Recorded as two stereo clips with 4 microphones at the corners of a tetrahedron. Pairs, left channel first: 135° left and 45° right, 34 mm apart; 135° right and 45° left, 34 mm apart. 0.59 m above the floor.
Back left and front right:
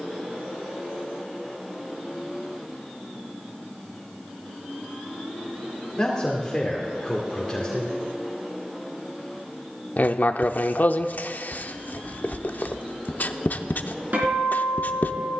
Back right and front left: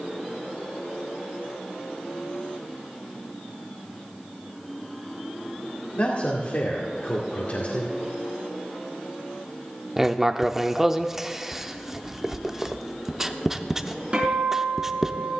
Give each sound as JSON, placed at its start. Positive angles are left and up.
{"t": 5.9, "sound": "a man speaking", "azimuth_deg": -160, "distance_m": 1.9}
{"t": 10.0, "sound": "writing", "azimuth_deg": 125, "distance_m": 0.6}
{"t": 14.1, "sound": "a guitar", "azimuth_deg": -10, "distance_m": 4.5}